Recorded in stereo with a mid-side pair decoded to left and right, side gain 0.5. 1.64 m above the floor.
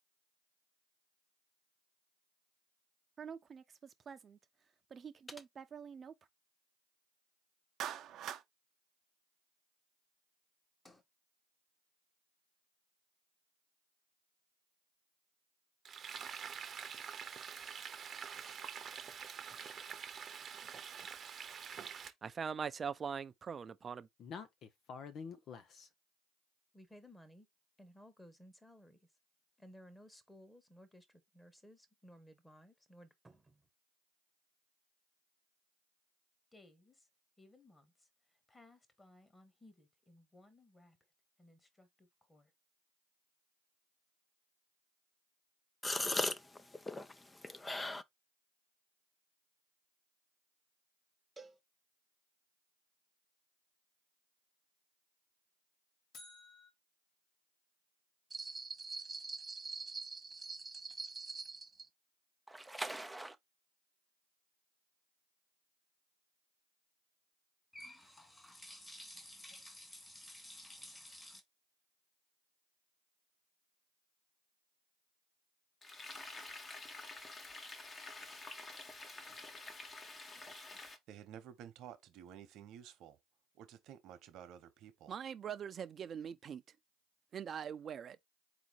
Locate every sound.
3.2 s a woman speaking: 40° right, 0.7 m
5.3 s typing on a keyboard: 15° left, 0.8 m
7.8 s a clap: 65° right, 0.7 m
10.8 s a sliding door: 20° left, 1.3 m
15.8 s frying: 45° right, 0.8 m
22.2 s a man speaking: 35° right, 0.5 m
24.2 s a man speaking: 60° left, 0.7 m
26.7 s a woman speaking: 10° left, 1.4 m
33.2 s a cupboard door: 10° right, 1.0 m
36.5 s a woman speaking: 20° left, 1.8 m
45.8 s a gasp: 20° left, 0.6 m
51.4 s a cowbell: 15° right, 1.1 m
56.1 s a buzzer: 60° left, 1.6 m
58.3 s a bell: 20° right, 1.1 m
62.5 s a splash: 5° right, 0.5 m
67.7 s a running tap: 15° left, 2.0 m
75.8 s frying: 35° left, 1.4 m
81.1 s a man speaking: 70° right, 1.1 m
85.1 s a man speaking: 45° right, 0.6 m